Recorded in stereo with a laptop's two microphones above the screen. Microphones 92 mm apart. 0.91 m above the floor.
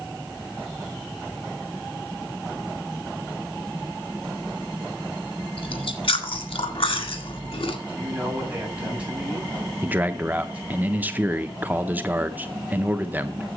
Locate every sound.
5.6 s chewing: 75° left (ahead or behind), 1.7 m
7.9 s a man speaking: 15° right (ahead or behind), 7 m
9.8 s a man speaking: 20° right (ahead or behind), 0.6 m